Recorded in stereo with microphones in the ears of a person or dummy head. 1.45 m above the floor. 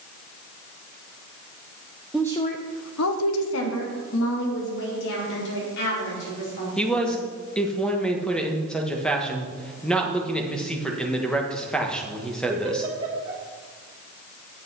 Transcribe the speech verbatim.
In short, all through December, Molly was weighed down under an avalanche of He was, responsibility. if one may put it in such a fashion, not looking at Miss Seyffert in the directest fashion when he said this.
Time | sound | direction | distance
2.1 | a woman speaking | centre (ahead or behind) | 0.6 m
6.8 | a man speaking | 5° left (ahead or behind) | 1.4 m
12.5 | a giggle | 25° right (ahead or behind) | 3 m